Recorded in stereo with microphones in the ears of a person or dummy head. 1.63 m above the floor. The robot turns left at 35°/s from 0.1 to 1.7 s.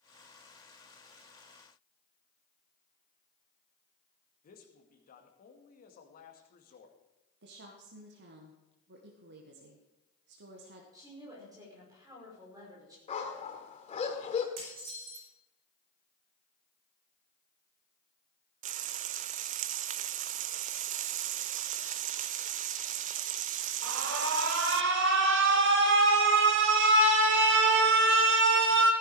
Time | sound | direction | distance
4.4 | a man speaking | 45° left (ahead or behind) | 2 m
7.4 | a woman speaking | 65° right (ahead or behind) | 1.6 m
10.9 | a woman speaking | 25° right (ahead or behind) | 5.5 m
13.1 | a dog barking | 35° left (ahead or behind) | 1.7 m
14.6 | dishes clattering | 55° right (ahead or behind) | 5.5 m
18.6 | frying | 50° right (ahead or behind) | 0.6 m
23.8 | an alarm | 70° right (ahead or behind) | 1.7 m